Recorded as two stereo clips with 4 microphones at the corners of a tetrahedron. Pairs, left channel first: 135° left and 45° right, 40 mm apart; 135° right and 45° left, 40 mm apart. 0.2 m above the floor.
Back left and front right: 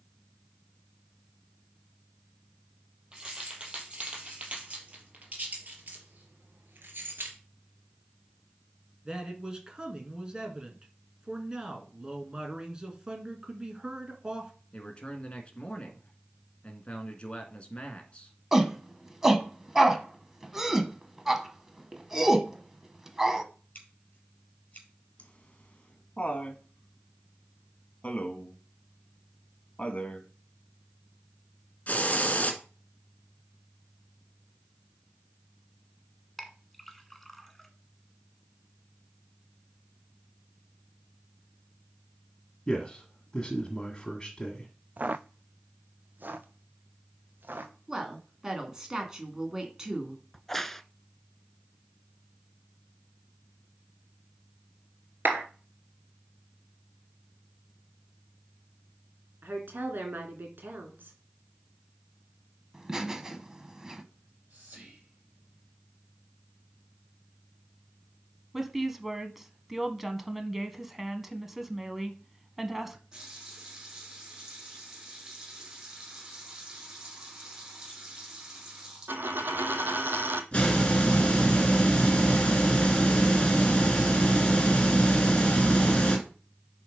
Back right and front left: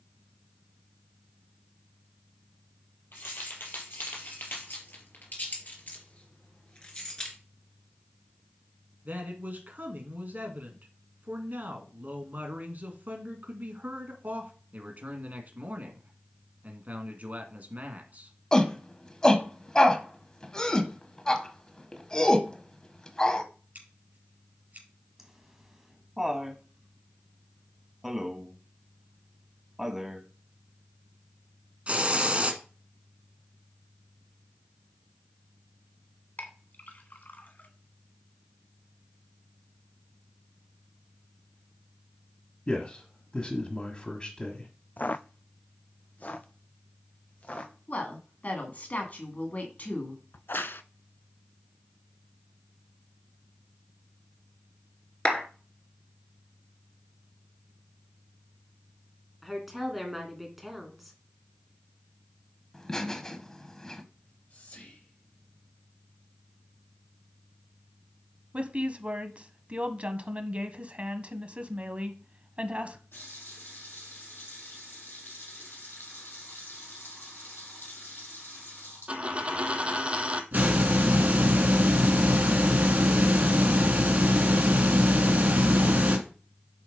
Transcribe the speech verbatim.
That it was coming was evident, for now low mutterings of thunder could be heard off. They returned the next morning and found Joatna's mass. Oh, oh, ah, ah, oh, ah. Hi. Hello. Hi there. Yes, this is my first day. Well, that old statue will wait too. I heard tell they're mighty big towns. See. With these words, the old gentleman gave his hand to Missus Maylie and asked,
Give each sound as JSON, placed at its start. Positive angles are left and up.
{"t": 3.1, "sound": "keys jangling", "azimuth_deg": -110, "distance_m": 4.5}
{"t": 9.1, "sound": "a man speaking", "azimuth_deg": 20, "distance_m": 2.5}
{"t": 14.7, "sound": "a man speaking", "azimuth_deg": 80, "distance_m": 1.8}
{"t": 18.5, "sound": "a shout", "azimuth_deg": -105, "distance_m": 1.0}
{"t": 23.8, "sound": "scissors", "azimuth_deg": 85, "distance_m": 4.5}
{"t": 25.2, "sound": "laughter", "azimuth_deg": 120, "distance_m": 1.1}
{"t": 31.9, "sound": "a hiss", "azimuth_deg": 95, "distance_m": 1.5}
{"t": 36.4, "sound": "a clink", "azimuth_deg": -140, "distance_m": 1.5}
{"t": 42.7, "sound": "a man speaking", "azimuth_deg": -170, "distance_m": 1.5}
{"t": 45.0, "sound": "footsteps", "azimuth_deg": -95, "distance_m": 0.6}
{"t": 47.9, "sound": "a woman speaking", "azimuth_deg": -115, "distance_m": 2.0}
{"t": 50.3, "sound": "a crack", "azimuth_deg": -145, "distance_m": 0.6}
{"t": 55.2, "sound": "a clap", "azimuth_deg": -75, "distance_m": 2.5}
{"t": 59.4, "sound": "a woman speaking", "azimuth_deg": -40, "distance_m": 2.5}
{"t": 62.7, "sound": "laughter", "azimuth_deg": -90, "distance_m": 1.0}
{"t": 64.1, "sound": "whispering", "azimuth_deg": -90, "distance_m": 6.5}
{"t": 68.5, "sound": "a woman speaking", "azimuth_deg": 35, "distance_m": 1.2}
{"t": 73.1, "sound": "a running tap", "azimuth_deg": -115, "distance_m": 5.5}
{"t": 79.1, "sound": "a dropped coin", "azimuth_deg": -15, "distance_m": 1.2}
{"t": 80.5, "sound": "a hiss", "azimuth_deg": 75, "distance_m": 2.5}